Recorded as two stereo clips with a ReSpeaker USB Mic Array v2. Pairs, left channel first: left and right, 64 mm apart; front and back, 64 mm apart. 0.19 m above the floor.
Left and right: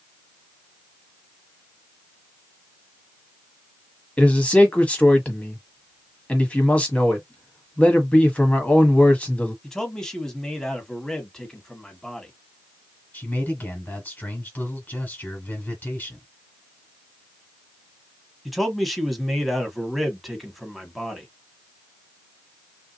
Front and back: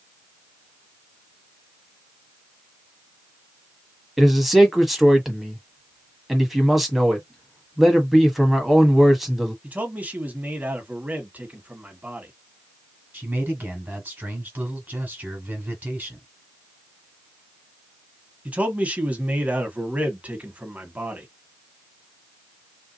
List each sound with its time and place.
4.2 s a man speaking: 95° left, 1.2 m
9.6 s a man speaking: 160° left, 1.1 m
13.1 s a man speaking: 130° left, 1.7 m
18.4 s a man speaking: straight behind, 1.0 m